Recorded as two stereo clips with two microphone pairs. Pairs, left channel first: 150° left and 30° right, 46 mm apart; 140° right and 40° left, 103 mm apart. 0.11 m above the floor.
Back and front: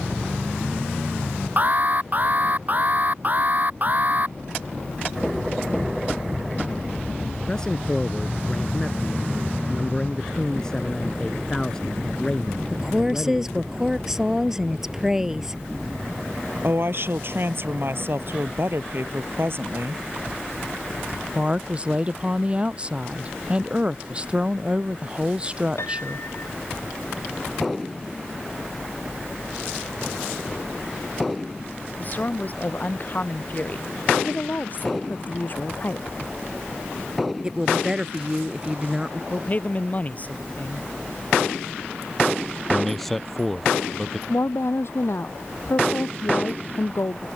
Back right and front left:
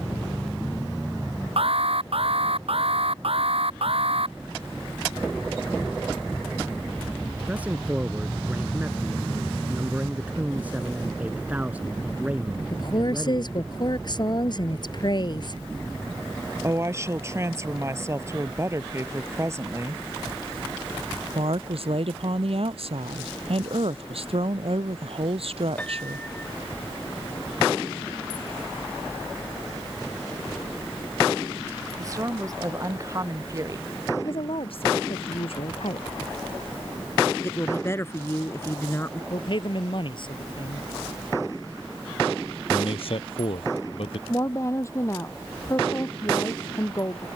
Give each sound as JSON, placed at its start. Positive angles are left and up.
{"t": 1.6, "sound": "an alarm", "azimuth_deg": 20}
{"t": 7.5, "sound": "a man speaking", "azimuth_deg": 100}
{"t": 12.7, "sound": "a woman speaking", "azimuth_deg": -110}
{"t": 16.6, "sound": "a woman speaking", "azimuth_deg": -15}
{"t": 21.4, "sound": "a woman speaking", "azimuth_deg": 35}
{"t": 25.8, "sound": "a piano", "azimuth_deg": 145}
{"t": 32.0, "sound": "a woman speaking", "azimuth_deg": 100}
{"t": 34.2, "sound": "a woman speaking", "azimuth_deg": -160}
{"t": 37.4, "sound": "a woman speaking", "azimuth_deg": -95}
{"t": 39.3, "sound": "a man speaking", "azimuth_deg": -165}
{"t": 42.7, "sound": "a man speaking", "azimuth_deg": -125}
{"t": 44.3, "sound": "a woman speaking", "azimuth_deg": 160}